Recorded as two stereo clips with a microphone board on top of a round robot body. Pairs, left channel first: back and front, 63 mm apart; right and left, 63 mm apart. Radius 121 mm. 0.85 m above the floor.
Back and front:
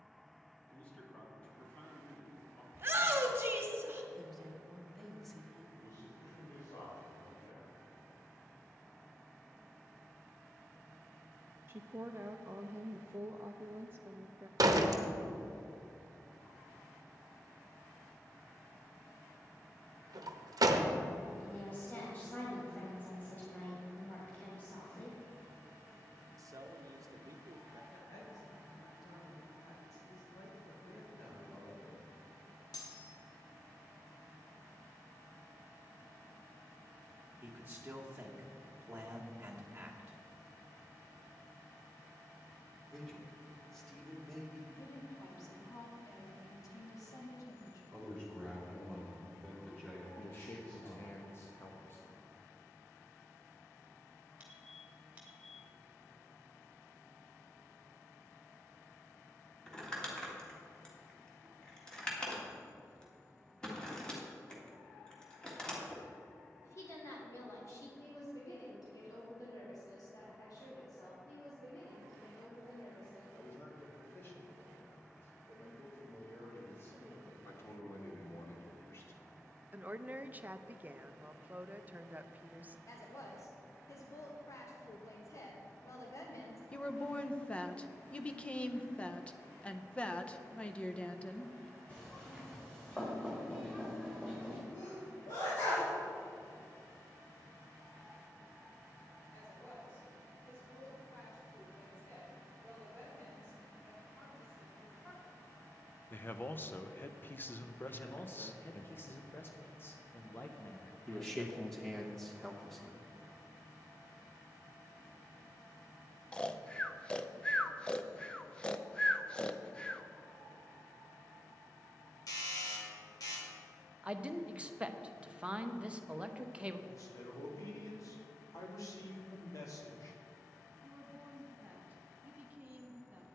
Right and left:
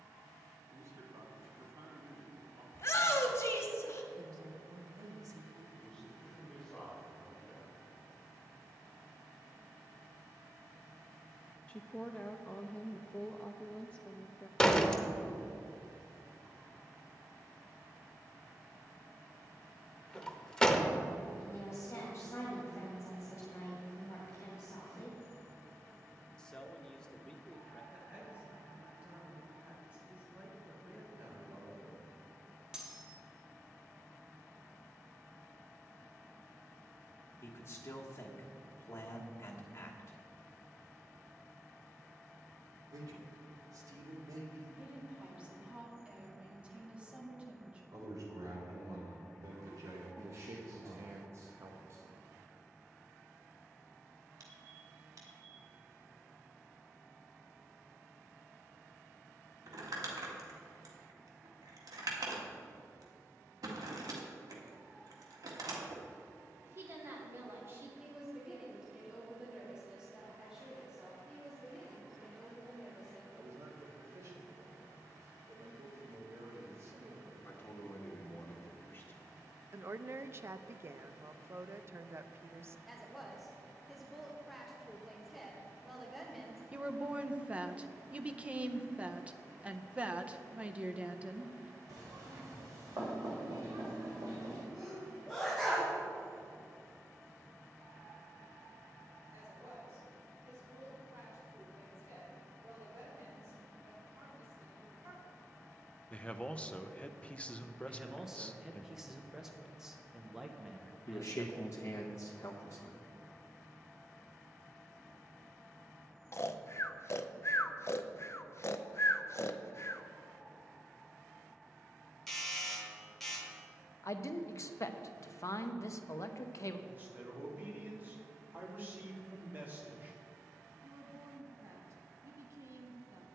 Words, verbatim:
Oh, jeez. She poured out on him the full opulence from the breakfast table. "We are stanch Simon friends on such a night," remarked Kenny softly. So needs the weekly breakfast E club. exactly, exactly. And it's it's great for a breakdown while they're working. He could still think, plan, and act. Rachel, Stephen may... Fitted pipes of hot air maintain the same temperature. Others grab one, then the giant It shakes shakes its its hands. hands helplessly. If he did not realize she he was beginning to get over the nervousness that had showed itself. He was beginning to get over the nervousness. I was not very proficient with the Arcades, but I built a more area similar. I told him I didn't want it first. An ordinary chat began while Clodagh turned up Peter's... As it was, his bullet crashed through Blaine's head, while the gunman... You were born fat. You became fat. And fat, my dear Danton... As it was, his bullet crashed through Blaine's head, while the gunman's went harmlessly through Parker. They have also headpieces and breastplates. They have also headpieces and breastplates. In like manner, he was shaking its hands helplessly. I didn't expect to find this electric cable. Instead of obedience, I received a message. You were born fat. You became fat.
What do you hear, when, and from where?
0.7 s a man speaking: 115° left, 2.5 m
2.7 s a shout: 55° right, 1.6 m
4.1 s a woman speaking: 90° left, 1.5 m
5.8 s a man speaking: 160° right, 4 m
11.7 s a woman speaking: 30° right, 0.6 m
14.6 s a door slam: 10° right, 0.8 m
21.4 s a woman speaking: 130° right, 2 m
26.4 s a man speaking: 15° right, 0.8 m
27.9 s a woman speaking: 160° left, 3.5 m
31.1 s a man speaking: 135° left, 3 m
32.7 s cutlery clinking: 170° left, 1.5 m
37.4 s a man speaking: 70° right, 1.4 m
42.9 s a man speaking: 95° left, 2 m
44.8 s a woman speaking: 160° left, 2.5 m
47.9 s a man speaking: 105° left, 4 m
50.2 s a man speaking: 130° left, 0.9 m
54.4 s a squeak: 70° left, 1.1 m
59.7 s crumpling: 100° left, 1.7 m
66.6 s a woman speaking: 140° left, 2.5 m
68.0 s a woman speaking: 170° left, 3 m
71.2 s a woman speaking: 175° left, 2.5 m
73.3 s a man speaking: 125° left, 2 m
77.5 s a man speaking: 140° right, 1.9 m
79.7 s a woman speaking: 55° left, 0.6 m
82.9 s a woman speaking: straight behind, 1.4 m
86.7 s a woman speaking: 130° left, 0.8 m
91.9 s knocking: 110° left, 3.5 m
94.7 s a sneeze: 175° left, 3.5 m
99.3 s a woman speaking: 130° left, 4 m
106.1 s a man speaking: 145° right, 0.8 m
107.9 s a man speaking: 170° left, 1.0 m
111.1 s a man speaking: 105° right, 1.1 m
116.3 s snoring: 110° right, 0.6 m
122.3 s a doorbell: 175° right, 2.5 m
124.0 s a man speaking: 70° right, 0.8 m
126.9 s a man speaking: 150° left, 1.8 m
130.8 s a woman speaking: 60° left, 1.7 m